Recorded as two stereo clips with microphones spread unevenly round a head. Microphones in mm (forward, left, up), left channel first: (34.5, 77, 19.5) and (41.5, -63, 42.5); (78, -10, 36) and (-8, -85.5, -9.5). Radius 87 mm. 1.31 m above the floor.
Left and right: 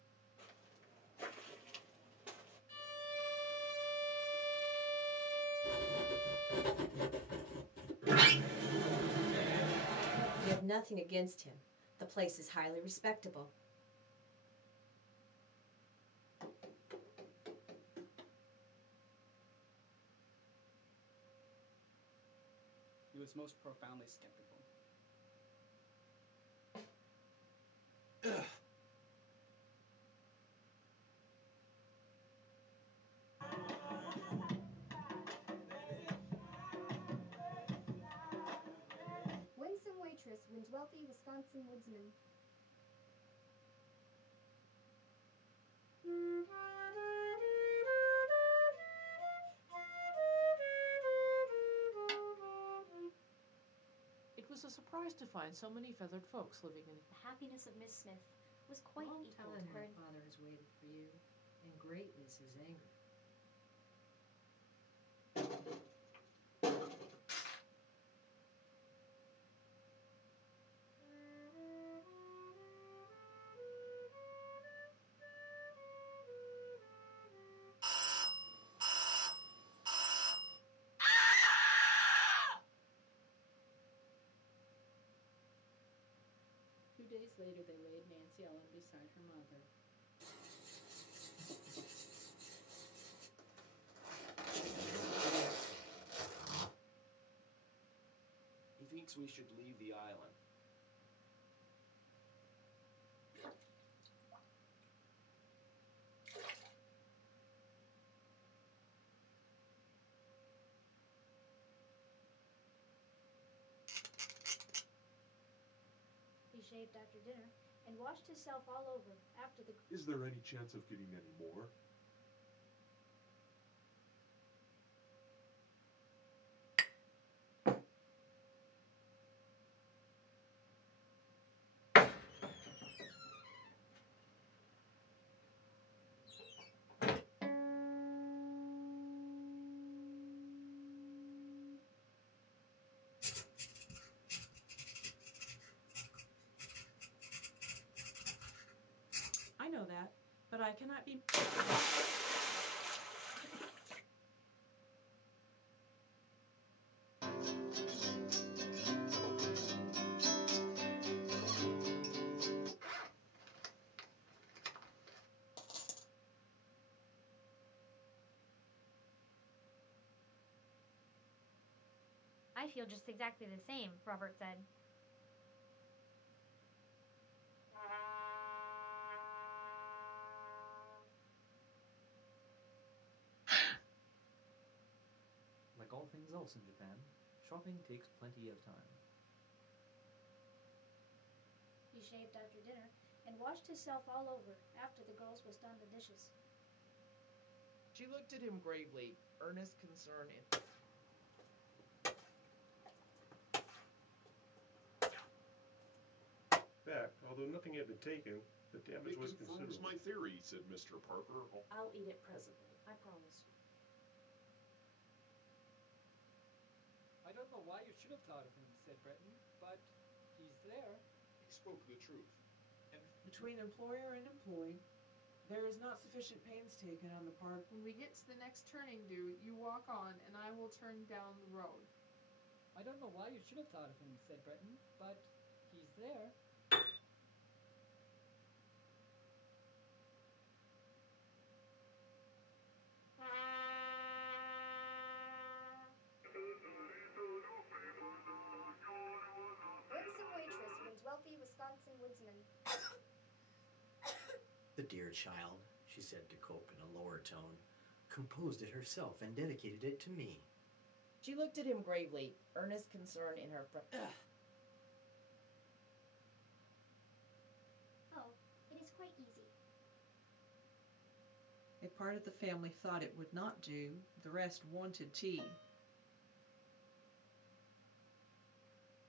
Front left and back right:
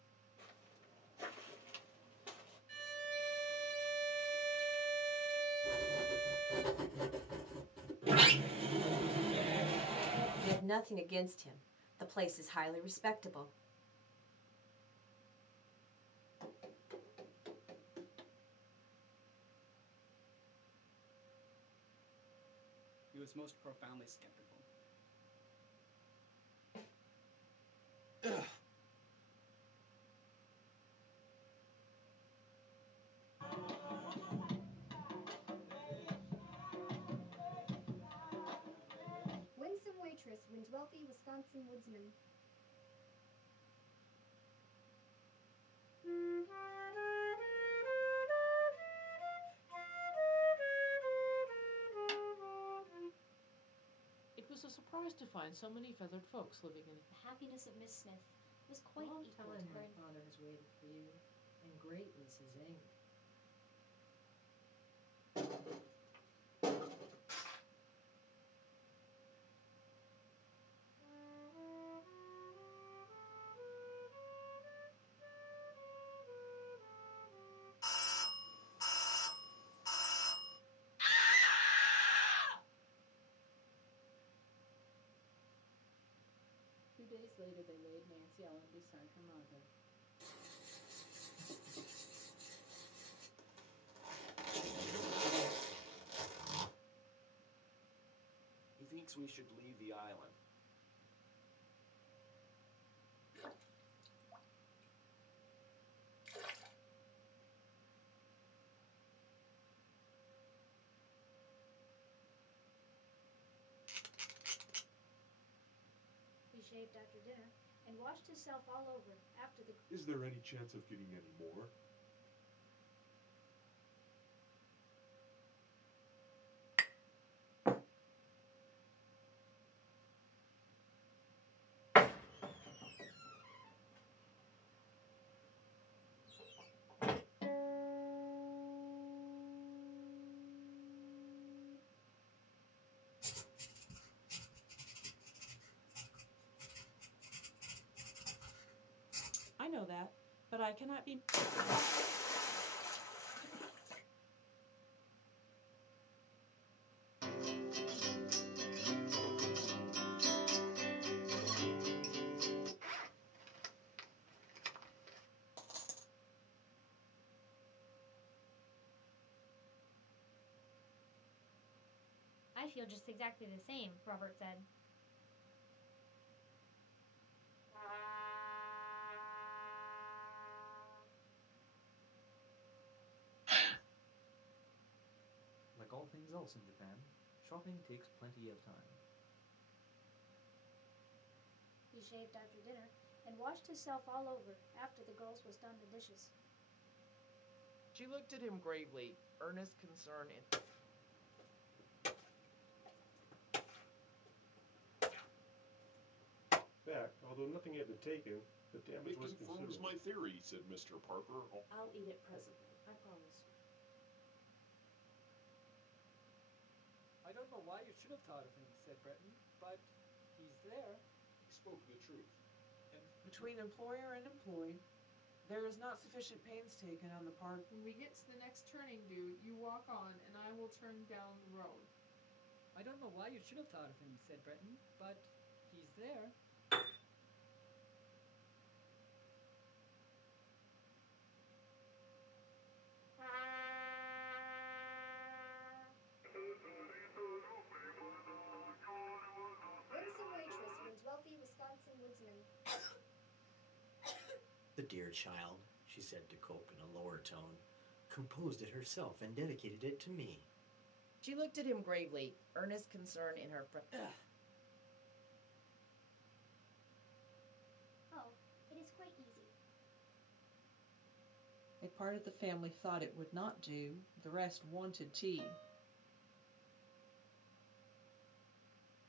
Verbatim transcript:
We have nothing against him. The place is highly respectable. He was most profoundly skeptical. Ugh. Winsome waitress wins wealthy Wisconsin woodsman. It was a surprise to find so many feathered folks living in it. The happiness of Miss Smith was quite equal to her. Long time my father has waited for you, and great is his anger. Two days later, they laid Nancy Ellen beside her mother. He thinks we should leave the island. He shaved after dinner and washed himself all over after the... Is there any chance of getting any more? I know that, but I cannot be... I feel just exactly the same, Robert said. Like all things else in Japan, shopping takes plenty of time. He shaved after dinner and washed himself all over after the girls was done the dishes. She looked at him gravely, earnest concern in... Fact, although nothing had been taken, the damage it was considerable. It confirms my theory, said Mister Parker. I'll eat it presently, I promise. I don't know why you should have thought of him, said Breton, but he's there. He spoke the truth. And between employer and employed, there is not sufficient pains taken on the part. When we get to the next turning due, you walk on, and I will turn down the road. I don't know why you should have thought of him, said Breton, but he's there. Winsome waitress wins wealthy Wisconsin woodsman. The dear child, she said to Cope in a lower tone, composed it herself and dedicated it to me. She looked at him gravely, earnest concern in her... Oh, it is quite easy. A part of the family thought it would not do, the rest wanted tea.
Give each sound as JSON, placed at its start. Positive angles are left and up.
{"t": 0.4, "sound": "footsteps", "azimuth_deg": 145, "distance_m": 1.4}
{"t": 2.7, "sound": "a violin", "azimuth_deg": -125, "distance_m": 1.3}
{"t": 5.6, "sound": "writing", "azimuth_deg": 105, "distance_m": 1.3}
{"t": 8.0, "sound": "a sliding door", "azimuth_deg": -95, "distance_m": 0.8}
{"t": 10.4, "sound": "a woman speaking", "azimuth_deg": -65, "distance_m": 1.6}
{"t": 16.4, "sound": "running footsteps", "azimuth_deg": 20, "distance_m": 1.9}
{"t": 23.1, "sound": "a man speaking", "azimuth_deg": -150, "distance_m": 0.7}
{"t": 26.8, "sound": "a snare drum", "azimuth_deg": 25, "distance_m": 1.4}
{"t": 28.2, "sound": "a gasp", "azimuth_deg": -90, "distance_m": 1.0}
{"t": 33.4, "sound": "singing", "azimuth_deg": 25, "distance_m": 1.8}
{"t": 39.6, "sound": "a woman speaking", "azimuth_deg": -150, "distance_m": 1.4}
{"t": 46.0, "sound": "a flute", "azimuth_deg": -35, "distance_m": 0.8}
{"t": 52.1, "sound": "a snare drum", "azimuth_deg": -115, "distance_m": 1.1}
{"t": 54.4, "sound": "a woman speaking", "azimuth_deg": -15, "distance_m": 0.6}
{"t": 57.1, "sound": "a woman speaking", "azimuth_deg": 15, "distance_m": 1.0}
{"t": 59.0, "sound": "a woman speaking", "azimuth_deg": 100, "distance_m": 1.2}
{"t": 65.3, "sound": "a thud", "azimuth_deg": 140, "distance_m": 1.0}
{"t": 67.3, "sound": "crushing", "azimuth_deg": 115, "distance_m": 0.9}
{"t": 71.0, "sound": "a flute", "azimuth_deg": 150, "distance_m": 1.0}
{"t": 77.8, "sound": "a doorbell", "azimuth_deg": -30, "distance_m": 0.5}
{"t": 81.0, "sound": "a scream", "azimuth_deg": 20, "distance_m": 1.5}
{"t": 87.0, "sound": "a woman speaking", "azimuth_deg": 145, "distance_m": 0.5}
{"t": 90.2, "sound": "scissors", "azimuth_deg": -85, "distance_m": 1.3}
{"t": 93.4, "sound": "a zipper", "azimuth_deg": -90, "distance_m": 1.1}
{"t": 98.8, "sound": "a man speaking", "azimuth_deg": -70, "distance_m": 1.2}
{"t": 103.3, "sound": "a splash", "azimuth_deg": -60, "distance_m": 1.5}
{"t": 113.9, "sound": "a camera shutter", "azimuth_deg": -160, "distance_m": 0.5}
{"t": 116.5, "sound": "a woman speaking", "azimuth_deg": -175, "distance_m": 0.8}
{"t": 119.9, "sound": "a man speaking", "azimuth_deg": 170, "distance_m": 0.6}
{"t": 126.8, "sound": "tapping", "azimuth_deg": -85, "distance_m": 0.5}
{"t": 131.9, "sound": "a door slam", "azimuth_deg": 100, "distance_m": 0.5}
{"t": 137.4, "sound": "a guitar", "azimuth_deg": 0, "distance_m": 0.9}
{"t": 143.2, "sound": "writing", "azimuth_deg": 105, "distance_m": 1.3}
{"t": 149.6, "sound": "a woman speaking", "azimuth_deg": -100, "distance_m": 0.6}
{"t": 151.3, "sound": "a splash", "azimuth_deg": -5, "distance_m": 0.8}
{"t": 157.2, "sound": "a guitar", "azimuth_deg": -145, "distance_m": 1.3}
{"t": 162.8, "sound": "a zipper", "azimuth_deg": -115, "distance_m": 0.8}
{"t": 165.6, "sound": "a dropped coin", "azimuth_deg": 110, "distance_m": 0.6}
{"t": 172.6, "sound": "a woman speaking", "azimuth_deg": 10, "distance_m": 0.7}
{"t": 177.7, "sound": "a trumpet", "azimuth_deg": 100, "distance_m": 1.2}
{"t": 183.5, "sound": "a gasp", "azimuth_deg": -110, "distance_m": 0.6}
{"t": 185.8, "sound": "a man speaking", "azimuth_deg": -25, "distance_m": 0.6}
{"t": 191.9, "sound": "a woman speaking", "azimuth_deg": -75, "distance_m": 1.0}
{"t": 197.9, "sound": "a woman speaking", "azimuth_deg": -65, "distance_m": 0.6}
{"t": 200.5, "sound": "hammering", "azimuth_deg": 20, "distance_m": 1.1}
{"t": 206.9, "sound": "a man speaking", "azimuth_deg": 100, "distance_m": 1.2}
{"t": 209.1, "sound": "a man speaking", "azimuth_deg": -100, "distance_m": 0.7}
{"t": 211.7, "sound": "a woman speaking", "azimuth_deg": 15, "distance_m": 1.2}
{"t": 217.2, "sound": "a man speaking", "azimuth_deg": -70, "distance_m": 1.0}
{"t": 221.4, "sound": "a man speaking", "azimuth_deg": 100, "distance_m": 1.1}
{"t": 223.2, "sound": "a woman speaking", "azimuth_deg": -50, "distance_m": 1.3}
{"t": 227.7, "sound": "a woman speaking", "azimuth_deg": 25, "distance_m": 1.4}
{"t": 232.8, "sound": "a man speaking", "azimuth_deg": -150, "distance_m": 0.5}
{"t": 236.7, "sound": "a piano", "azimuth_deg": 100, "distance_m": 1.2}
{"t": 243.2, "sound": "a trumpet", "azimuth_deg": 145, "distance_m": 0.5}
{"t": 246.2, "sound": "singing", "azimuth_deg": 105, "distance_m": 1.3}
{"t": 249.9, "sound": "a woman speaking", "azimuth_deg": 20, "distance_m": 1.4}
{"t": 252.7, "sound": "a cough", "azimuth_deg": 20, "distance_m": 1.5}
{"t": 254.8, "sound": "a man speaking", "azimuth_deg": -130, "distance_m": 0.9}
{"t": 261.2, "sound": "a woman speaking", "azimuth_deg": -140, "distance_m": 0.5}
{"t": 263.9, "sound": "a gasp", "azimuth_deg": 170, "distance_m": 0.6}
{"t": 268.1, "sound": "a woman speaking", "azimuth_deg": 110, "distance_m": 0.8}
{"t": 271.8, "sound": "a woman speaking", "azimuth_deg": -95, "distance_m": 1.1}
{"t": 275.4, "sound": "a piano", "azimuth_deg": -145, "distance_m": 1.4}